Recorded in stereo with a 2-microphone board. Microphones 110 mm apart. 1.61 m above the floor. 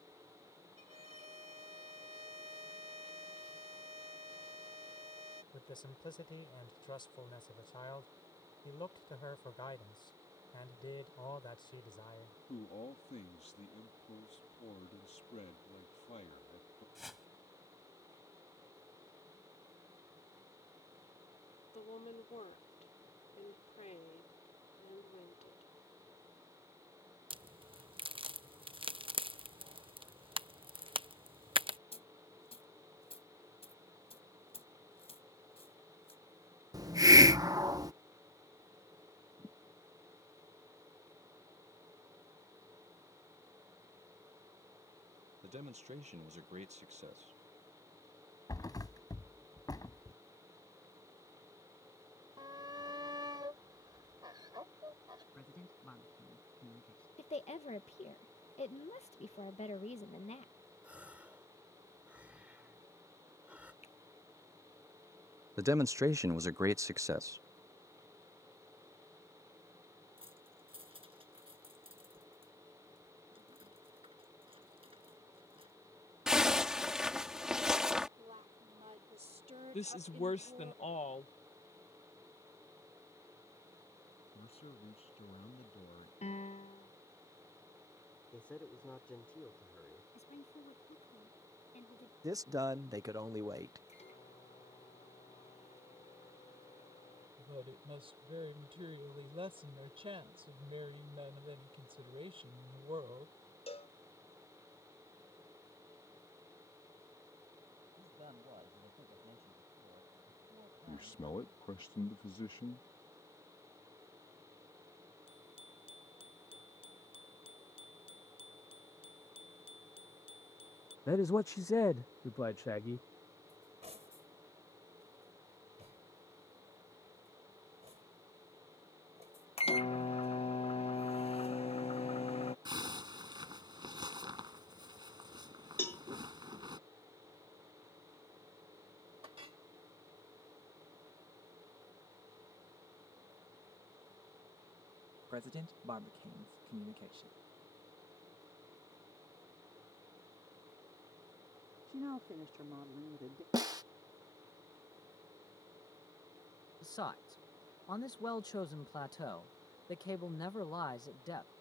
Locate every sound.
0.8 s a violin: 70° right (ahead or behind)
5.5 s a man speaking: 45° left (ahead or behind)
12.5 s a man speaking: 75° left (ahead or behind)
16.9 s a whoosh: centre (ahead or behind)
21.7 s a woman speaking: 75° left (ahead or behind)
27.3 s a crack: 50° right (ahead or behind)
31.9 s a dropped coin: 55° left (ahead or behind)
36.7 s a hiss: 35° right (ahead or behind)
39.4 s a thud: 5° right (ahead or behind)
45.4 s a man speaking: 85° right
48.5 s a thud: 35° left (ahead or behind)
52.4 s a shout: 40° right (ahead or behind)
55.3 s a man speaking: 10° left (ahead or behind)
57.2 s a woman speaking: 75° left (ahead or behind)
60.8 s a gasp: 10° right (ahead or behind)
63.8 s a finger snap: 75° left (ahead or behind)
65.6 s a man speaking: 25° right (ahead or behind)
70.2 s keys jangling: 55° right (ahead or behind)
76.3 s a zipper: 5° right (ahead or behind)
78.2 s a woman speaking: 70° right (ahead or behind)
79.7 s a woman speaking: 80° left
84.3 s a man speaking: 60° left (ahead or behind)
86.2 s a piano: 80° left
88.3 s a man speaking: 10° left (ahead or behind)
90.2 s a woman speaking: 75° left (ahead or behind)
92.2 s a man speaking: 30° right (ahead or behind)
93.9 s a microwave: 80° left
97.4 s a woman speaking: 55° right (ahead or behind)
103.7 s a cowbell: 65° left (ahead or behind)
108.0 s a man speaking: 65° right (ahead or behind)
110.9 s a man speaking: 45° left (ahead or behind)
115.3 s a bicycle bell: 55° left (ahead or behind)
121.1 s a man speaking: 30° left (ahead or behind)
123.5 s cutlery clinking: 70° right (ahead or behind)
129.6 s a microwave: 60° left (ahead or behind)
132.7 s a zipper: 40° right (ahead or behind)
135.8 s a cowbell: 20° left (ahead or behind)
139.2 s a clink: 55° right (ahead or behind)
145.3 s a man speaking: 50° right (ahead or behind)
151.9 s a woman speaking: 35° right (ahead or behind)
153.5 s a snare drum: 35° right (ahead or behind)
156.8 s a man speaking: 35° left (ahead or behind)